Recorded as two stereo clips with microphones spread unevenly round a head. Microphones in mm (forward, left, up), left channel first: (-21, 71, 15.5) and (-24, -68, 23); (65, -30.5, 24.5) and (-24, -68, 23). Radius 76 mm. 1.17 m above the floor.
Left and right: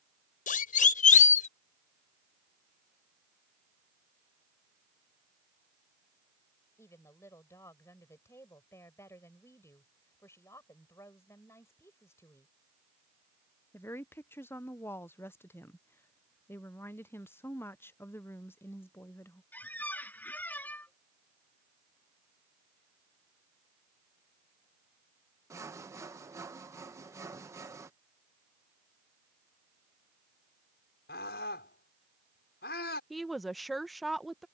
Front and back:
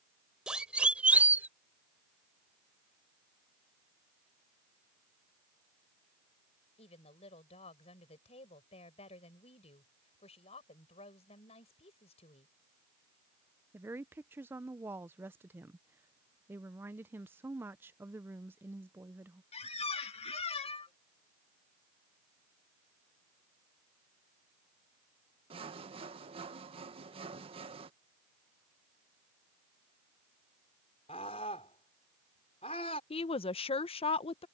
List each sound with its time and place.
0.5 s a siren: 120° left; by 1.5 s 125° left
6.8 s a woman speaking: 15° left
13.7 s a woman speaking: 150° left
19.5 s a squeak: 10° left
25.5 s sawing: 160° right
31.1 s a scream: 70° left
33.1 s a woman speaking: straight ahead